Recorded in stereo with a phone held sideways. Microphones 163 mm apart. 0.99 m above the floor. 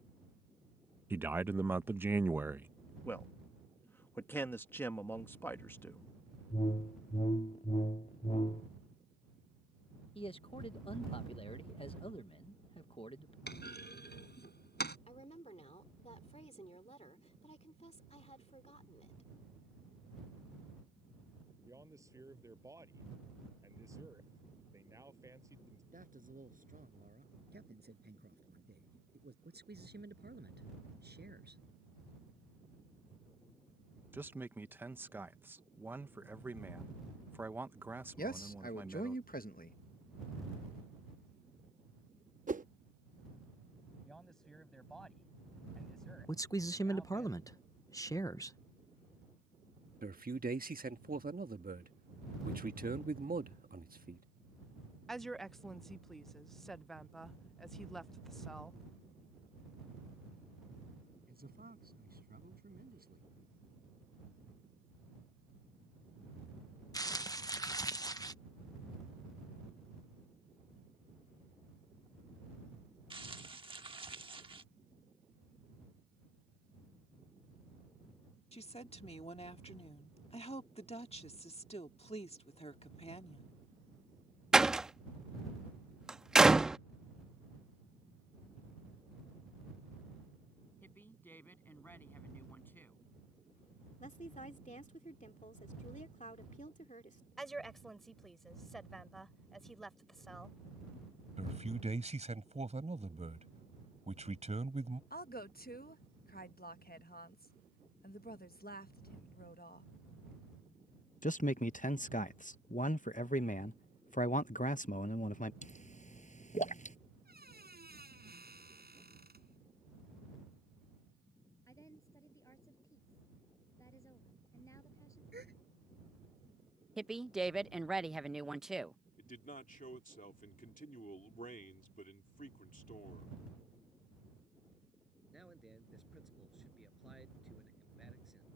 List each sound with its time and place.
1.1 s a man speaking: 15° right (ahead or behind)
3.0 s a man speaking: 15° left (ahead or behind)
6.5 s a whoosh: 45° left (ahead or behind)
10.2 s a man speaking: 35° left (ahead or behind)
13.5 s a clunk: 90° left
15.1 s a woman speaking: 40° left (ahead or behind)
21.7 s a man speaking: 20° right (ahead or behind)
25.9 s a man speaking: 55° right (ahead or behind)
27.5 s a man speaking: 85° right
29.4 s a man speaking: 85° right
34.1 s a man speaking: 10° right (ahead or behind)
38.2 s a man speaking: 60° left (ahead or behind)
42.5 s a whoosh: 55° right (ahead or behind)
44.0 s a man speaking: 5° left (ahead or behind)
46.3 s a man speaking: 20° left (ahead or behind)
50.0 s a man speaking: 60° right (ahead or behind)
55.1 s a woman speaking: centre (ahead or behind)
61.3 s a man speaking: 65° right (ahead or behind)
66.9 s crumpling: 20° left (ahead or behind)
73.1 s crumpling: 30° right (ahead or behind)
78.5 s a woman speaking: 40° left (ahead or behind)
84.5 s a door slam: 5° right (ahead or behind)
90.8 s a woman speaking: 10° left (ahead or behind)
94.0 s a woman speaking: 50° left (ahead or behind)
97.4 s a woman speaking: centre (ahead or behind)
101.4 s a man speaking: 45° right (ahead or behind)
105.1 s a woman speaking: 70° left (ahead or behind)
111.2 s a man speaking: 50° left (ahead or behind)
115.6 s a pop: 45° left (ahead or behind)
117.2 s a squeak: 75° right (ahead or behind)
121.7 s a woman speaking: 20° left (ahead or behind)
125.3 s a gasp: 85° right
127.0 s a woman speaking: 5° right (ahead or behind)
129.2 s a man speaking: 55° left (ahead or behind)
135.3 s a man speaking: centre (ahead or behind)